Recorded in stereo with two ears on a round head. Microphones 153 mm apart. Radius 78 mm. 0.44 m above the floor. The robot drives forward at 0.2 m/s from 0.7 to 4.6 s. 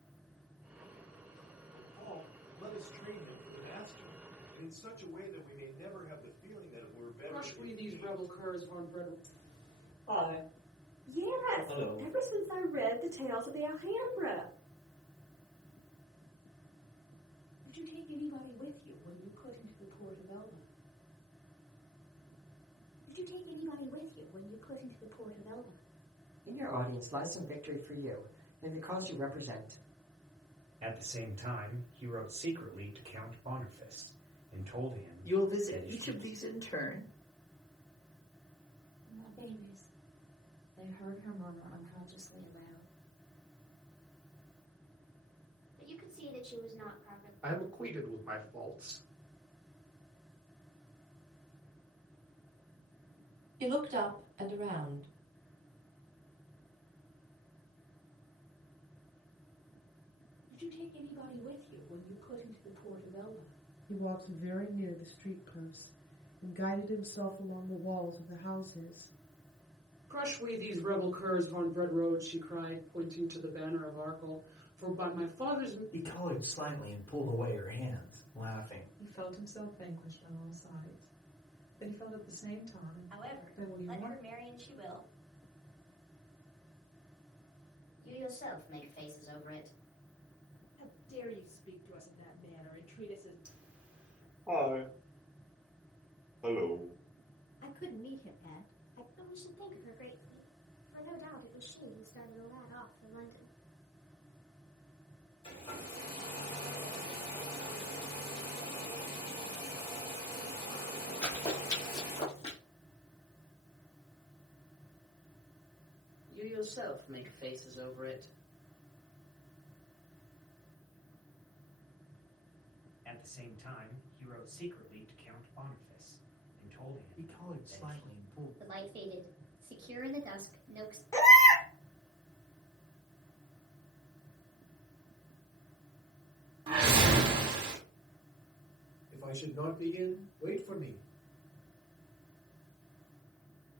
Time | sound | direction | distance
1.7 | a man speaking | 15° left (ahead or behind) | 1.3 m
7.3 | a woman speaking | 25° left (ahead or behind) | 1.4 m
9.2 | laughter | 35° left (ahead or behind) | 1.9 m
11.1 | a woman speaking | 20° right (ahead or behind) | 1.2 m
17.6 | a woman speaking | 55° left (ahead or behind) | 2 m
23.1 | a woman speaking | 15° left (ahead or behind) | 0.8 m
26.5 | a man speaking | 15° right (ahead or behind) | 1.0 m
30.8 | a man speaking | 35° right (ahead or behind) | 1.0 m
35.2 | a man speaking | 20° left (ahead or behind) | 0.9 m
39.1 | a woman speaking | 20° left (ahead or behind) | 1.4 m
45.8 | a woman speaking | 5° right (ahead or behind) | 1.2 m
47.4 | a man speaking | 10° right (ahead or behind) | 1.0 m
53.6 | a woman speaking | 45° right (ahead or behind) | 1.1 m
60.5 | a woman speaking | 35° left (ahead or behind) | 1.5 m
63.9 | a woman speaking | 55° left (ahead or behind) | 1.5 m
70.1 | a woman speaking | 20° right (ahead or behind) | 1.2 m
75.9 | a man speaking | 30° left (ahead or behind) | 1.5 m
79.0 | a woman speaking | 20° left (ahead or behind) | 1.1 m
83.1 | a woman speaking | 5° right (ahead or behind) | 1.6 m
88.0 | a woman speaking | 50° left (ahead or behind) | 2 m
90.8 | a woman speaking | 35° left (ahead or behind) | 1.0 m
93.5 | laughter | 5° right (ahead or behind) | 0.9 m
97.6 | a woman speaking | 50° left (ahead or behind) | 1.5 m
99.2 | a woman speaking | 60° left (ahead or behind) | 1.8 m
105.4 | a hair dryer | 35° left (ahead or behind) | 1.5 m
111.2 | running footsteps | 10° left (ahead or behind) | 1.4 m
116.3 | a woman speaking | 25° right (ahead or behind) | 1.5 m
123.0 | a man speaking | 5° left (ahead or behind) | 1.6 m
127.2 | a man speaking | 10° left (ahead or behind) | 1.4 m
128.6 | a woman speaking | 25° right (ahead or behind) | 0.8 m
131.1 | a baby crying | 20° left (ahead or behind) | 1.0 m
136.7 | a whoosh | 30° right (ahead or behind) | 0.7 m
139.1 | a man speaking | 20° left (ahead or behind) | 1.3 m